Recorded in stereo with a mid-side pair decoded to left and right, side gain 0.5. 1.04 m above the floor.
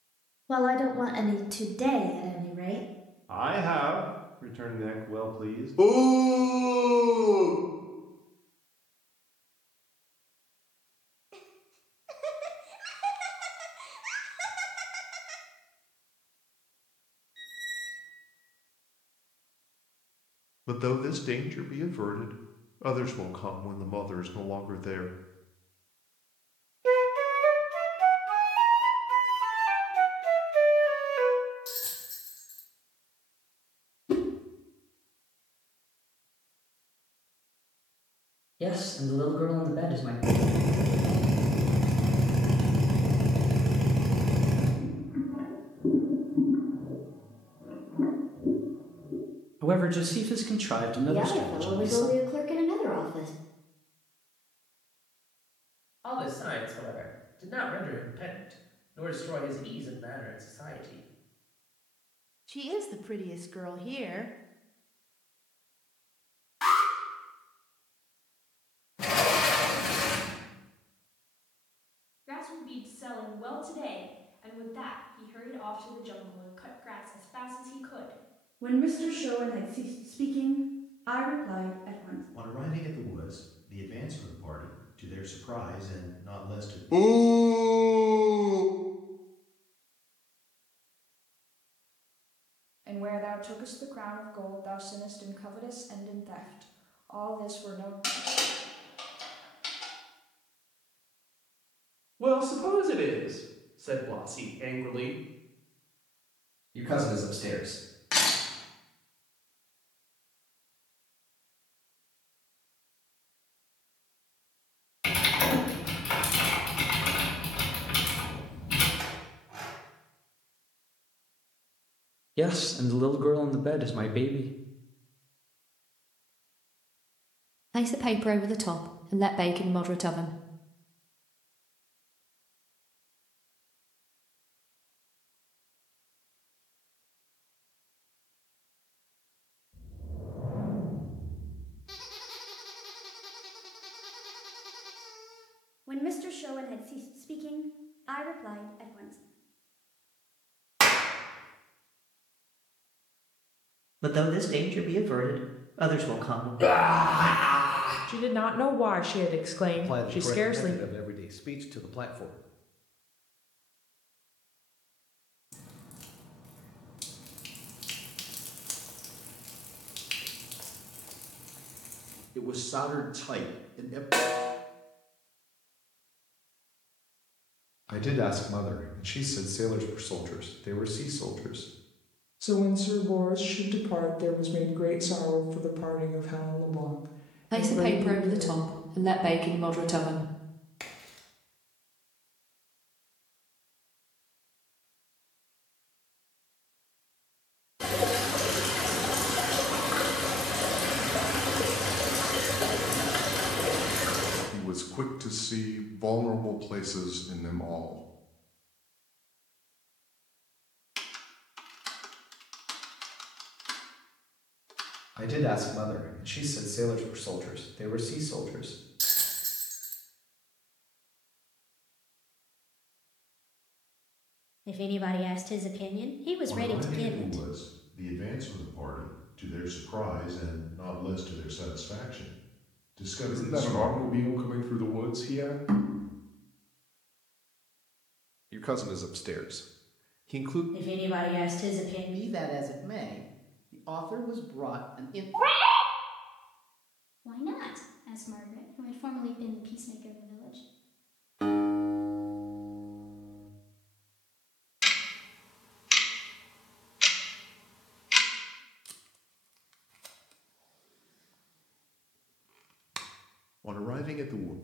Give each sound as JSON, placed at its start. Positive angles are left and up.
{"t": 0.5, "sound": "a woman speaking", "azimuth_deg": 40, "distance_m": 1.2}
{"t": 3.3, "sound": "a man speaking", "azimuth_deg": -50, "distance_m": 0.8}
{"t": 5.8, "sound": "a shout", "azimuth_deg": 25, "distance_m": 1.2}
{"t": 11.3, "sound": "laughter", "azimuth_deg": -35, "distance_m": 0.8}
{"t": 17.4, "sound": "a squeak", "azimuth_deg": -25, "distance_m": 0.8}
{"t": 20.7, "sound": "a man speaking", "azimuth_deg": 55, "distance_m": 0.6}
{"t": 26.9, "sound": "a flute", "azimuth_deg": -60, "distance_m": 0.5}
{"t": 31.7, "sound": "a bell", "azimuth_deg": 50, "distance_m": 1.1}
{"t": 34.1, "sound": "a whoosh", "azimuth_deg": 60, "distance_m": 0.8}
{"t": 38.6, "sound": "a man speaking", "azimuth_deg": 20, "distance_m": 1.4}
{"t": 40.2, "sound": "a drill", "azimuth_deg": -30, "distance_m": 1.2}
{"t": 44.8, "sound": "boiling", "azimuth_deg": 35, "distance_m": 1.9}
{"t": 49.6, "sound": "a man speaking", "azimuth_deg": -45, "distance_m": 0.8}
{"t": 51.1, "sound": "a woman speaking", "azimuth_deg": 45, "distance_m": 1.2}
{"t": 56.0, "sound": "a woman speaking", "azimuth_deg": 45, "distance_m": 1.8}
{"t": 62.5, "sound": "a woman speaking", "azimuth_deg": -10, "distance_m": 0.6}
{"t": 66.6, "sound": "an alarm", "azimuth_deg": 35, "distance_m": 1.9}
{"t": 69.0, "sound": "a sliding door", "azimuth_deg": 65, "distance_m": 0.9}
{"t": 72.3, "sound": "a woman speaking", "azimuth_deg": 50, "distance_m": 1.6}
{"t": 78.6, "sound": "a woman speaking", "azimuth_deg": -65, "distance_m": 1.0}
{"t": 82.3, "sound": "a man speaking", "azimuth_deg": 40, "distance_m": 1.9}
{"t": 86.9, "sound": "a shout", "azimuth_deg": 30, "distance_m": 0.8}
{"t": 92.9, "sound": "a woman speaking", "azimuth_deg": -60, "distance_m": 0.9}
{"t": 98.0, "sound": "crushing", "azimuth_deg": 70, "distance_m": 1.5}
{"t": 102.2, "sound": "a woman speaking", "azimuth_deg": -50, "distance_m": 1.2}
{"t": 106.8, "sound": "a man speaking", "azimuth_deg": -65, "distance_m": 1.7}
{"t": 108.1, "sound": "a camera shutter", "azimuth_deg": 65, "distance_m": 1.2}
{"t": 115.0, "sound": "typing on a keyboard", "azimuth_deg": 65, "distance_m": 1.6}
{"t": 119.0, "sound": "a clink", "azimuth_deg": -55, "distance_m": 1.4}
{"t": 122.4, "sound": "a man speaking", "azimuth_deg": 0, "distance_m": 0.7}
{"t": 127.7, "sound": "a woman speaking", "azimuth_deg": -10, "distance_m": 0.5}
{"t": 139.7, "sound": "a whoosh", "azimuth_deg": 30, "distance_m": 1.5}
{"t": 141.9, "sound": "a squeak", "azimuth_deg": 30, "distance_m": 1.1}
{"t": 145.9, "sound": "a woman speaking", "azimuth_deg": -15, "distance_m": 0.9}
{"t": 150.8, "sound": "a clap", "azimuth_deg": -60, "distance_m": 1.2}
{"t": 154.0, "sound": "a man speaking", "azimuth_deg": -60, "distance_m": 0.6}
{"t": 156.6, "sound": "a scream", "azimuth_deg": 45, "distance_m": 1.8}
{"t": 158.1, "sound": "a woman speaking", "azimuth_deg": 50, "distance_m": 0.5}
{"t": 159.8, "sound": "a man speaking", "azimuth_deg": 60, "distance_m": 0.6}
{"t": 165.5, "sound": "dripping", "azimuth_deg": 20, "distance_m": 0.9}
{"t": 172.3, "sound": "a man speaking", "azimuth_deg": -65, "distance_m": 0.7}
{"t": 174.1, "sound": "a snare drum", "azimuth_deg": -20, "distance_m": 0.9}
{"t": 177.9, "sound": "a man speaking", "azimuth_deg": 55, "distance_m": 0.8}
{"t": 182.4, "sound": "a woman speaking", "azimuth_deg": 65, "distance_m": 0.9}
{"t": 187.5, "sound": "a woman speaking", "azimuth_deg": -20, "distance_m": 0.9}
{"t": 190.8, "sound": "a crack", "azimuth_deg": 20, "distance_m": 1.1}
{"t": 197.8, "sound": "dripping", "azimuth_deg": 45, "distance_m": 1.7}
{"t": 204.5, "sound": "a man speaking", "azimuth_deg": 50, "distance_m": 0.8}
{"t": 211.0, "sound": "typing on a keyboard", "azimuth_deg": 20, "distance_m": 0.6}
{"t": 215.2, "sound": "a man speaking", "azimuth_deg": 15, "distance_m": 1.3}
{"t": 219.0, "sound": "a bell", "azimuth_deg": -55, "distance_m": 0.9}
{"t": 224.7, "sound": "a woman speaking", "azimuth_deg": 45, "distance_m": 0.6}
{"t": 226.5, "sound": "a man speaking", "azimuth_deg": 35, "distance_m": 1.5}
{"t": 233.3, "sound": "a man speaking", "azimuth_deg": 40, "distance_m": 1.1}
{"t": 235.7, "sound": "knocking", "azimuth_deg": -60, "distance_m": 1.5}
{"t": 238.5, "sound": "a man speaking", "azimuth_deg": -40, "distance_m": 0.6}
{"t": 240.7, "sound": "a woman speaking", "azimuth_deg": 60, "distance_m": 1.7}
{"t": 242.1, "sound": "a man speaking", "azimuth_deg": -60, "distance_m": 0.8}
{"t": 245.3, "sound": "a bird", "azimuth_deg": -30, "distance_m": 0.7}
{"t": 247.2, "sound": "a woman speaking", "azimuth_deg": 65, "distance_m": 1.2}
{"t": 251.4, "sound": "a guitar", "azimuth_deg": -15, "distance_m": 0.7}
{"t": 254.8, "sound": "ticking", "azimuth_deg": 20, "distance_m": 0.6}
{"t": 258.9, "sound": "tape being pulled", "azimuth_deg": -35, "distance_m": 0.5}
{"t": 263.6, "sound": "a man speaking", "azimuth_deg": 15, "distance_m": 0.7}